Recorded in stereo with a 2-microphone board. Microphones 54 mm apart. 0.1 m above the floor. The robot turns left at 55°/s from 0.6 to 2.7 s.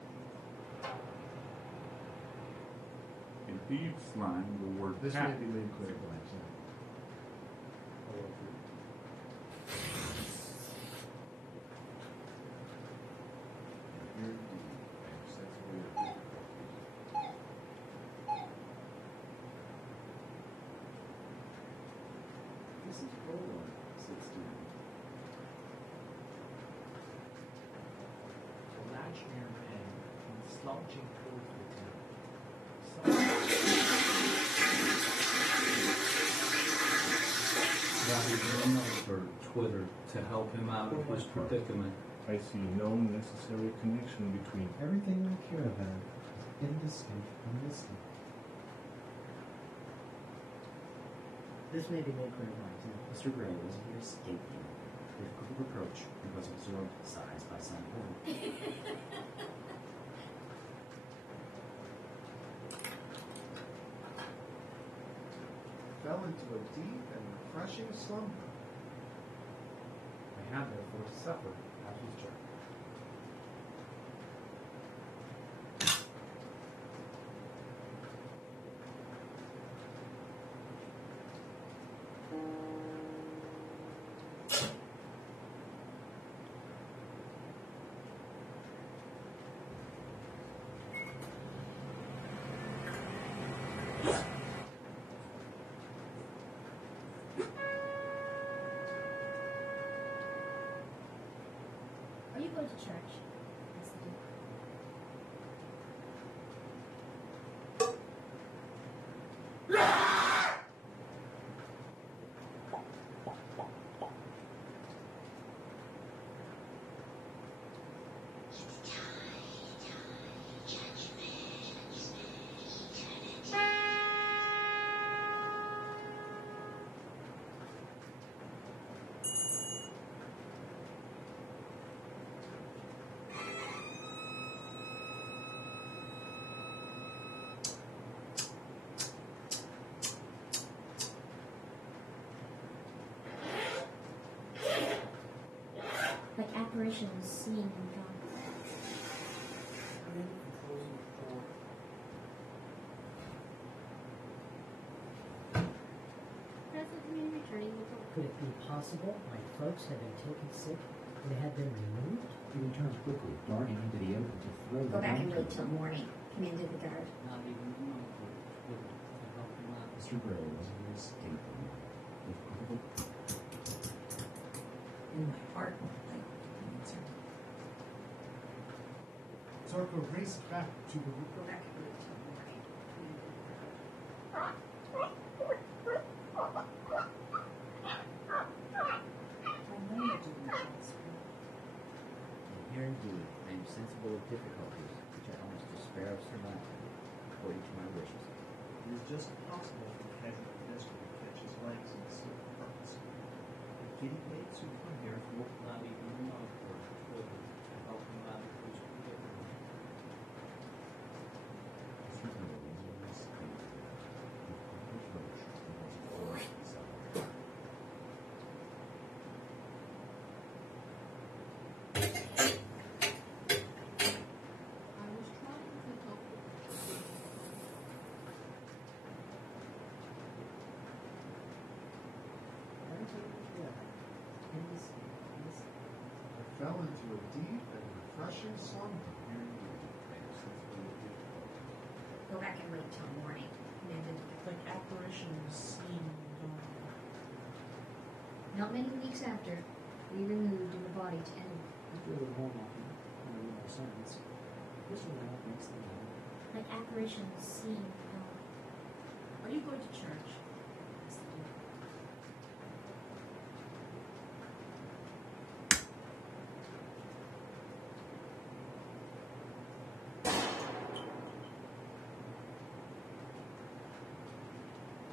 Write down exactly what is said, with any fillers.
In Eve's line, the word this may be made clear. This is colon sixteen. A large man came slouching toward the town. That is for Twitter to help him out of his predicament. I see no necessary connection between everything I care about is indistinct from missing. This may be made clear by example. Mister Gray was here escaping difficult of approach and was absorbed size by some point. Fell into a deep and refreshing slumber. I had therefore to suffer at his journey. Are you going to church? Yes, I do. Like apparitions seen in God. Could it be possible my folks had been taken sick and had been removed? He returned quickly, darting into the open to throw Go back and wait till morning. Commanded the guard. Not even a moment to help him out. Mister Gray was in his state in my heart, like the answer. Zorko raced back to the room. Go back and wait till morning. Here indeed, I am sensible of difficulties which I almost despair of surmounting, according to my wishes. It is just possible for the casual pedestrian to catch his legs in the slip of purpose. The kitty mates who come here will not even know for children to help him out of his predicament. Fell into a deep and refreshing slumber. Go back and wait till morning. Like apparitions seen in Not many weeks after, we removed in the body to end. After the warm up and more science, this will now makes them know. Like apparitions seen in God. Are you going to church? Yes, I do.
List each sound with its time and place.
0.8 s a snare drum: 70° right (ahead or behind), 2.5 m
3.5 s a man speaking: 25° right (ahead or behind), 1.1 m
5.0 s a man speaking: 20° right (ahead or behind), 1.4 m
8.1 s a man speaking: 45° left (ahead or behind), 2 m
9.5 s tearing paper: 40° right (ahead or behind), 1.5 m
13.9 s a man speaking: 20° left (ahead or behind), 2 m
16.0 s a doorbell: 15° right (ahead or behind), 2.5 m
22.8 s a man speaking: 30° right (ahead or behind), 1.2 m
28.8 s a man speaking: 15° right (ahead or behind), 1.3 m
33.0 s a toilet flushing: 10° right (ahead or behind), 0.6 m
38.0 s a man speaking: 15° left (ahead or behind), 1.6 m
40.9 s a man speaking: 5° right (ahead or behind), 1.1 m
44.8 s a man speaking: 50° left (ahead or behind), 2.5 m
51.7 s a man speaking: 25° left (ahead or behind), 1.2 m
53.1 s a man speaking: 15° right (ahead or behind), 1.1 m
58.2 s a giggle: 15° left (ahead or behind), 2.5 m
62.7 s crushing: 45° right (ahead or behind), 0.7 m
65.8 s a man speaking: 30° right (ahead or behind), 1.4 m
70.3 s a man speaking: 20° right (ahead or behind), 1.2 m
75.8 s a camera shutter: 10° right (ahead or behind), 0.6 m
82.3 s a guitar: 20° left (ahead or behind), 1.3 m
84.5 s tape being pulled: 55° left (ahead or behind), 1.2 m
89.7 s a microwave: 40° left (ahead or behind), 1.7 m
93.6 s a zipper: 5° right (ahead or behind), 1.4 m
97.5 s a trumpet: 25° left (ahead or behind), 1.3 m
102.3 s a woman speaking: 15° left (ahead or behind), 3 m
107.8 s a bell: 20° left (ahead or behind), 1.0 m
109.7 s a scream: 15° right (ahead or behind), 1.2 m
112.7 s a pop: 20° right (ahead or behind), 0.8 m
118.5 s whispering: 15° left (ahead or behind), 1.4 m
123.5 s a trumpet: 45° left (ahead or behind), 2.5 m
129.2 s a bell: 55° left (ahead or behind), 0.6 m
133.3 s a violin: 40° left (ahead or behind), 2 m
137.6 s ticking: 5° right (ahead or behind), 0.9 m
143.2 s a zipper: 5° left (ahead or behind), 1.2 m
146.4 s a woman speaking: 35° right (ahead or behind), 1.8 m
148.2 s a toilet flushing: 50° left (ahead or behind), 2.5 m
150.1 s a drawer: 35° right (ahead or behind), 1.2 m
156.7 s a woman speaking: 25° left (ahead or behind), 1.6 m
158.1 s a man speaking: 25° left (ahead or behind), 1.1 m
162.5 s a man speaking: centre (ahead or behind), 2.5 m
164.9 s a woman speaking: 55° right (ahead or behind), 2 m
167.2 s a man speaking: 15° left (ahead or behind), 3 m
169.9 s a man speaking: 55° right (ahead or behind), 2 m
173.0 s tearing paper: 5° left (ahead or behind), 3 m
175.1 s a woman speaking: 5° left (ahead or behind), 1.8 m
179.7 s a man speaking: 45° right (ahead or behind), 2 m
181.3 s a woman speaking: 45° left (ahead or behind), 2.5 m
184.3 s a squeak: 20° left (ahead or behind), 0.6 m
189.7 s a woman speaking: 25° right (ahead or behind), 2.5 m
192.5 s a man speaking: 5° left (ahead or behind), 1.1 m
198.8 s a man speaking: 45° left (ahead or behind), 1.9 m
205.6 s a man speaking: 20° left (ahead or behind), 2.5 m
212.1 s a man speaking: 50° left (ahead or behind), 2 m
216.1 s throat clearing: 55° right (ahead or behind), 1.9 m
221.9 s a thud: 15° left (ahead or behind), 2.5 m
224.9 s a woman speaking: 5° right (ahead or behind), 2 m
226.7 s a hiss: 35° right (ahead or behind), 1.3 m
232.9 s a man speaking: 55° left (ahead or behind), 1.9 m
236.3 s a man speaking: 35° left (ahead or behind), 2 m
239.0 s a man speaking: 15° left (ahead or behind), 1.9 m
242.3 s a woman speaking: 20° right (ahead or behind), 1.5 m
244.4 s a woman speaking: 15° right (ahead or behind), 1.5 m
248.5 s a woman speaking: 10° right (ahead or behind), 1.6 m
251.9 s a man speaking: 45° right (ahead or behind), 1.6 m
256.5 s a woman speaking: 30° right (ahead or behind), 1.1 m
259.4 s a woman speaking: 15° right (ahead or behind), 1.4 m
265.7 s breaking glass: 5° left (ahead or behind), 0.6 m
270.2 s a gunshot: 70° right (ahead or behind), 1.0 m